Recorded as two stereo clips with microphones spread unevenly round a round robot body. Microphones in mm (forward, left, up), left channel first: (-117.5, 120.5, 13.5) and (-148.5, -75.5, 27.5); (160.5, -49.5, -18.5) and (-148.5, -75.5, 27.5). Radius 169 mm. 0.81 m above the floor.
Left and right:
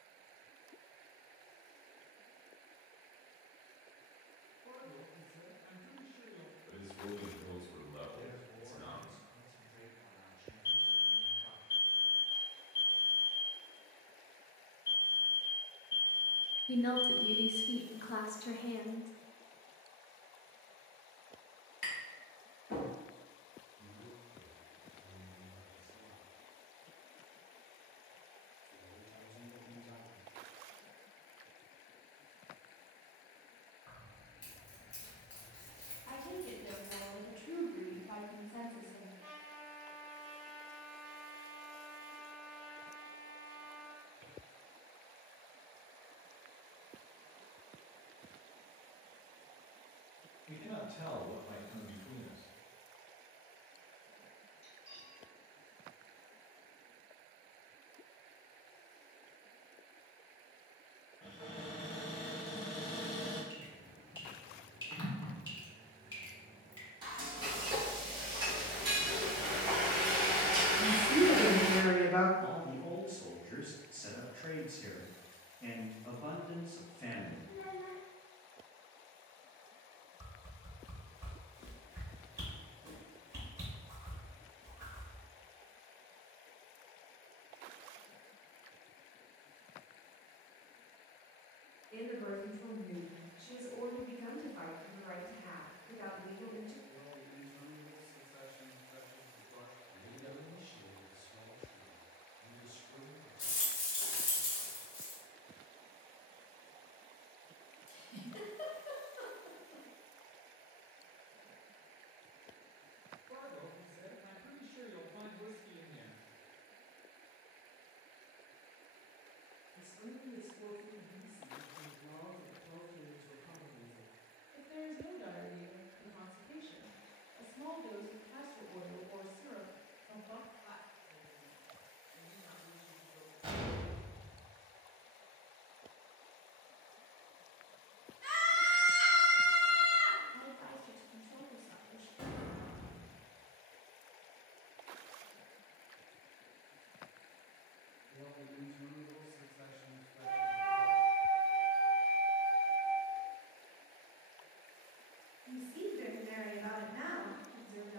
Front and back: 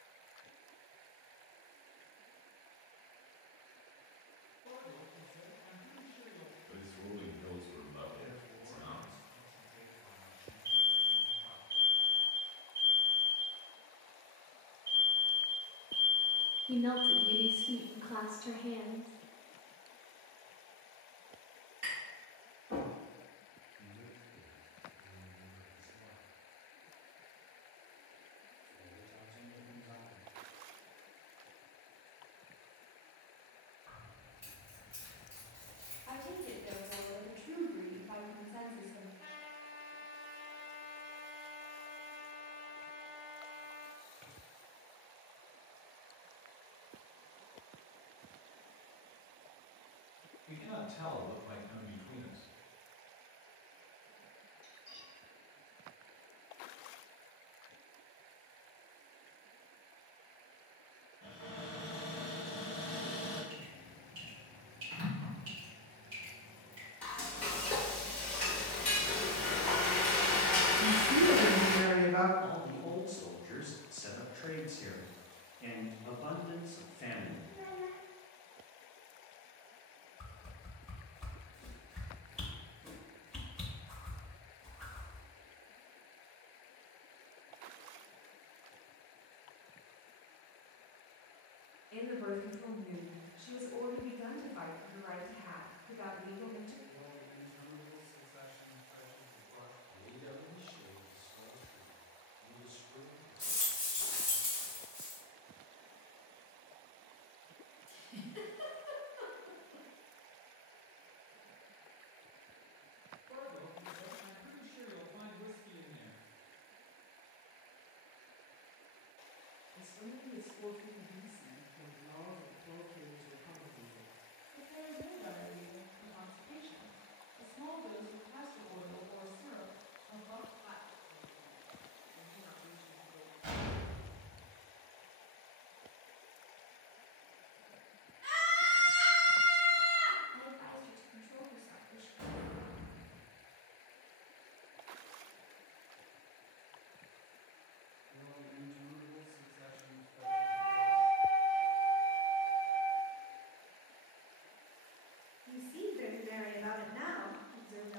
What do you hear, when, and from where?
4.6 s a man speaking: 55° left, 0.8 m
6.7 s a man speaking: 125° left, 1.7 m
8.1 s a man speaking: 90° left, 1.6 m
10.7 s a fire alarm: 100° left, 1.8 m
16.7 s a woman speaking: 105° left, 0.6 m
21.8 s tapping: 120° left, 1.4 m
23.8 s a man speaking: 5° left, 1.2 m
28.6 s a man speaking: 120° left, 1.4 m
33.9 s keys jangling: 100° left, 1.4 m
36.1 s a woman speaking: 110° left, 1.4 m
39.2 s a trumpet: 25° right, 1.2 m
44.2 s a drawer: 105° right, 0.8 m
50.5 s a man speaking: 25° left, 0.9 m
54.6 s cutlery clinking: 140° left, 1.8 m
61.2 s a cupboard door: 140° left, 1.6 m
63.5 s dripping: 145° left, 1.8 m
67.0 s frying: 55° right, 0.8 m
70.8 s a woman speaking: 155° left, 1.0 m
72.4 s a man speaking: 15° left, 0.8 m
77.5 s a child speaking: 95° left, 1.2 m
80.2 s a whoosh: 110° right, 0.5 m
91.9 s a woman speaking: 10° left, 1.1 m
96.9 s a man speaking: 105° left, 1.9 m
99.9 s a man speaking: 105° left, 1.4 m
103.4 s a rattle: 105° left, 1.6 m
107.9 s a giggle: 140° left, 1.7 m
113.3 s a man speaking: 90° right, 1.1 m
119.8 s a woman speaking: 15° left, 0.9 m
124.5 s a woman speaking: 95° left, 1.7 m
130.6 s a woman speaking: 10° left, 0.9 m
133.4 s an explosion: 165° right, 0.8 m
138.2 s a scream: 125° left, 1.9 m
140.3 s a woman speaking: 55° left, 0.7 m
142.2 s an explosion: 150° left, 1.2 m
148.1 s a man speaking: 120° left, 1.4 m
150.2 s a flute: 70° left, 0.8 m
155.5 s a woman speaking: 120° right, 1.0 m